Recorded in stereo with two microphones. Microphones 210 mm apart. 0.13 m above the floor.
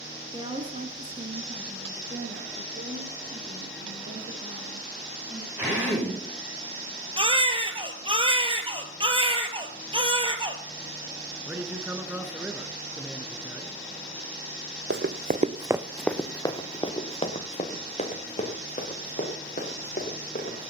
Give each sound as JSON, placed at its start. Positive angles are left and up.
{"t": 0.3, "sound": "a woman speaking", "side_deg": -20, "distance_m": 1.8}
{"t": 5.6, "sound": "a drill", "side_deg": -10, "distance_m": 9.0}
{"t": 7.2, "sound": "a baby crying", "side_deg": -25, "distance_m": 1.5}
{"t": 11.5, "sound": "a man speaking", "side_deg": -10, "distance_m": 1.3}
{"t": 14.9, "sound": "running footsteps", "side_deg": -70, "distance_m": 0.7}